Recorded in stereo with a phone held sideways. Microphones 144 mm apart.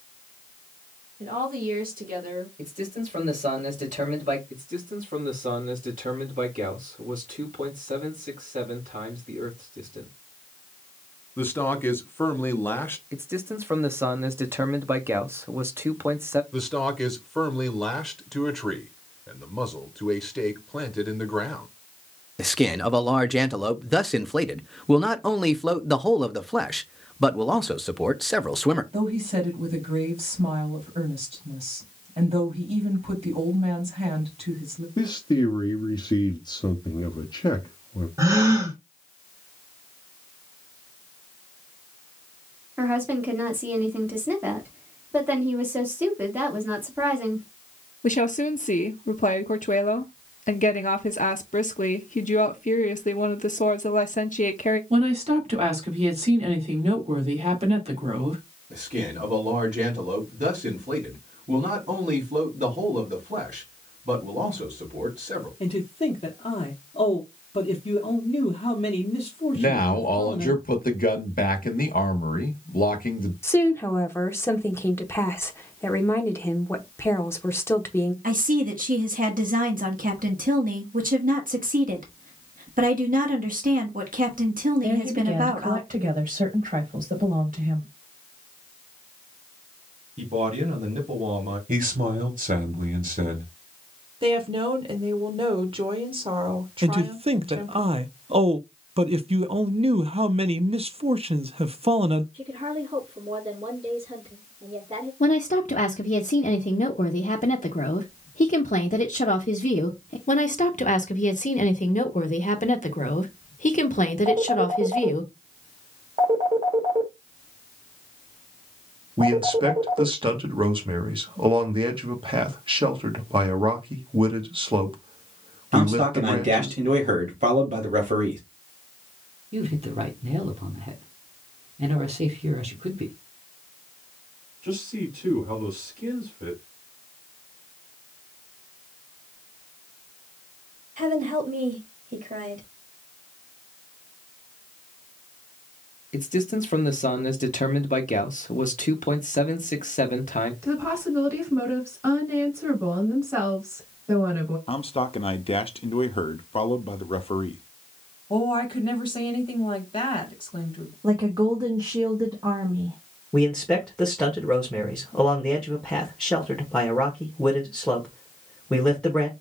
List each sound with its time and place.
1.2 s a woman speaking: 80° right, 1.8 m
2.6 s a man speaking: 60° right (ahead or behind), 3.5 m
4.5 s a man speaking: 65° right (ahead or behind), 2.5 m
11.4 s a man speaking: 15° left (ahead or behind), 0.8 m
13.1 s a man speaking: 15° right (ahead or behind), 0.7 m
16.5 s a man speaking: centre (ahead or behind), 1.2 m
22.4 s a man speaking: centre (ahead or behind), 0.5 m
28.9 s a woman speaking: 45° right (ahead or behind), 3 m
35.0 s a man speaking: 30° left (ahead or behind), 0.7 m
38.2 s a gasp: 20° right (ahead or behind), 1.3 m
42.8 s a woman speaking: 15° right (ahead or behind), 1.8 m
48.0 s a woman speaking: 60° left (ahead or behind), 0.7 m
54.9 s a woman speaking: 45° right (ahead or behind), 2 m
58.7 s a man speaking: 60° right (ahead or behind), 3.5 m
65.6 s a man speaking: 45° left (ahead or behind), 1.2 m
69.5 s a man speaking: 85° left, 1.3 m
73.4 s a woman speaking: 15° left (ahead or behind), 1.0 m
78.2 s a woman speaking: 70° right (ahead or behind), 1.5 m
84.8 s a woman speaking: 70° right (ahead or behind), 3.5 m
90.2 s a man speaking: 55° right (ahead or behind), 2.5 m
91.7 s a man speaking: 70° right (ahead or behind), 1.9 m
94.2 s a woman speaking: 40° right (ahead or behind), 1.3 m
96.8 s a man speaking: 45° right (ahead or behind), 0.5 m
102.3 s a woman speaking: 45° right (ahead or behind), 3.5 m
105.2 s a woman speaking: 65° left (ahead or behind), 0.8 m
110.3 s a woman speaking: 60° left (ahead or behind), 0.9 m
114.2 s a phone ringing: 50° right (ahead or behind), 1.7 m
119.2 s a man speaking: 35° right (ahead or behind), 1.2 m
125.7 s a man speaking: 60° right (ahead or behind), 2.5 m
129.5 s a man speaking: 50° right (ahead or behind), 1.1 m
134.6 s a man speaking: 80° right, 2.5 m
141.0 s a woman speaking: 65° right (ahead or behind), 2 m
146.1 s a man speaking: 60° left (ahead or behind), 0.8 m
150.6 s a woman speaking: 20° right (ahead or behind), 3.5 m
154.7 s a man speaking: 40° left (ahead or behind), 0.7 m
158.3 s a woman speaking: 35° left (ahead or behind), 1.5 m
161.0 s a woman speaking: 30° right (ahead or behind), 1.1 m
163.3 s a man speaking: 5° left (ahead or behind), 1.1 m